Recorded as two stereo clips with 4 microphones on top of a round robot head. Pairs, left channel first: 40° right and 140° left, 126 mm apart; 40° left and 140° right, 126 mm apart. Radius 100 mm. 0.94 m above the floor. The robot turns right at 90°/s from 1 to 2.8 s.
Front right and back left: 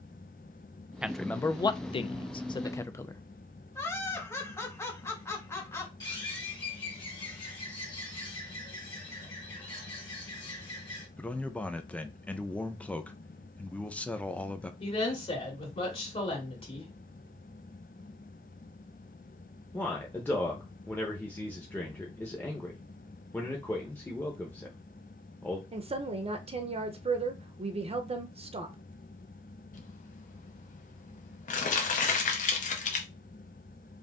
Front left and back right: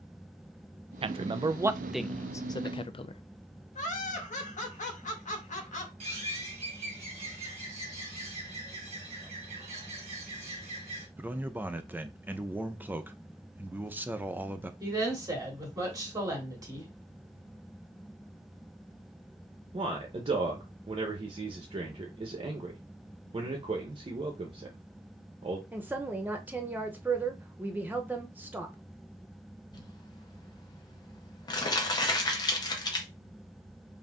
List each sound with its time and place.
1.0 s a man speaking: 140° right, 0.5 m; by 3.2 s 20° left, 0.5 m
3.8 s laughter: 30° left, 1.5 m
6.0 s a bird: 100° right, 2 m
11.2 s a man speaking: 100° right, 0.6 m
14.8 s a woman speaking: 80° right, 2 m
19.7 s a man speaking: 110° right, 0.8 m
25.7 s a woman speaking: 150° left, 0.7 m
29.7 s crumpling: 20° right, 0.9 m